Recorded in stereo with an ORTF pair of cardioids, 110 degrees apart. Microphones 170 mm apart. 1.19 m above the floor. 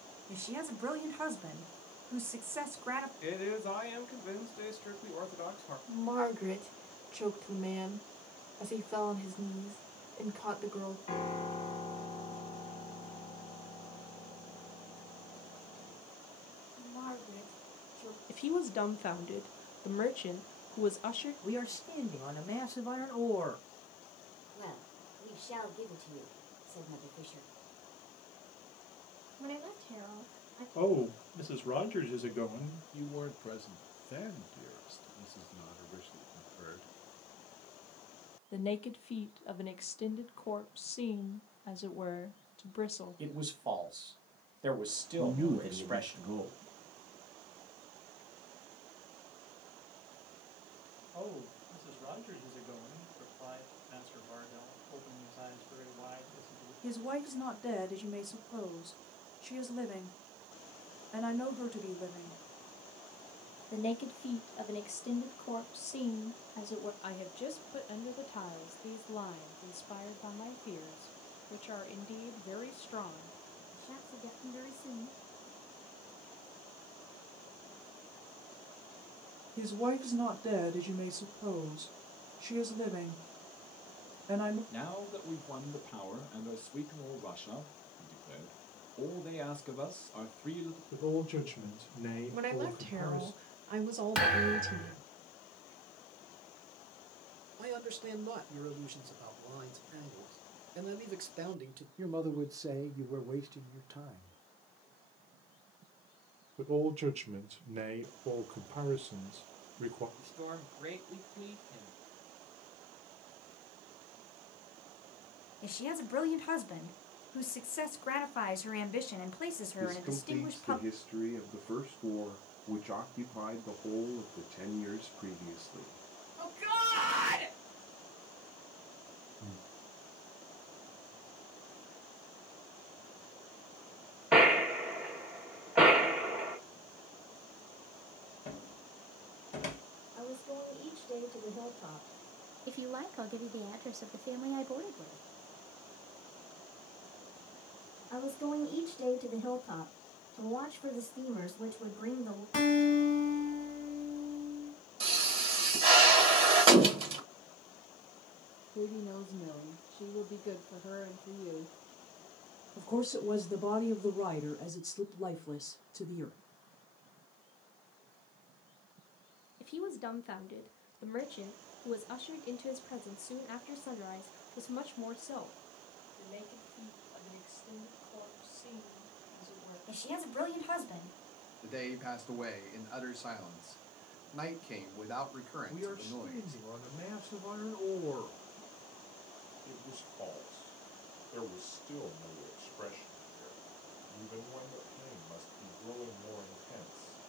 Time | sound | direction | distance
0.3 | a woman speaking | 15° right | 0.9 m
3.2 | a man speaking | 65° left | 1.1 m
5.9 | a woman speaking | 5° right | 1.3 m
11.1 | a piano | 40° left | 1.7 m
16.8 | a woman speaking | 45° left | 1.4 m
18.3 | a woman speaking | 50° left | 0.5 m
21.4 | a man speaking | 20° left | 0.8 m
24.6 | a woman speaking | 35° left | 1.5 m
29.4 | a woman speaking | 35° right | 1.1 m
30.8 | a man speaking | 50° left | 0.9 m
32.9 | a man speaking | 35° left | 0.5 m
38.5 | a woman speaking | 35° left | 0.5 m
43.2 | a man speaking | 25° right | 1.2 m
45.2 | a man speaking | 40° right | 1.0 m
51.1 | a man speaking | 15° right | 1.6 m
56.8 | a woman speaking | straight ahead | 0.8 m
63.7 | a woman speaking | 40° left | 0.9 m
67.0 | a woman speaking | 40° left | 0.6 m
73.7 | a woman speaking | 15° left | 1.3 m
79.6 | a woman speaking | 25° right | 1.1 m
84.7 | a man speaking | 5° left | 1.0 m
90.9 | a man speaking | 60° left | 1.0 m
92.3 | a woman speaking | 55° right | 0.8 m
94.2 | a thud | 5° right | 1.4 m
97.6 | a man speaking | 60° right | 0.7 m
102.0 | a man speaking | 20° right | 0.6 m
106.6 | a man speaking | 40° right | 0.7 m
110.2 | a man speaking | 40° right | 0.9 m
115.6 | a woman speaking | 60° left | 0.7 m
119.8 | a man speaking | 10° right | 0.7 m
126.4 | a shout | 30° right | 1.3 m
129.4 | breathing | 20° right | 1.7 m
134.3 | a gunshot | 5° right | 1.3 m
138.4 | a cupboard door | 45° left | 0.9 m
140.2 | a woman speaking | 5° left | 1.3 m
142.7 | a woman speaking | 20° right | 0.5 m
148.1 | a woman speaking | 25° left | 1.5 m
152.5 | a guitar | 45° left | 1.7 m
155.0 | a pop | 35° right | 0.9 m
158.8 | a woman speaking | 40° left | 0.5 m
162.8 | a woman speaking | 20° left | 0.9 m
169.6 | a woman speaking | 70° left | 0.5 m
176.2 | a woman speaking | 40° left | 1.6 m
179.9 | a woman speaking | 40° left | 1.6 m
181.6 | a man speaking | straight ahead | 1.1 m
185.7 | a man speaking | 20° left | 1.0 m
189.7 | a man speaking | 20° left | 1.4 m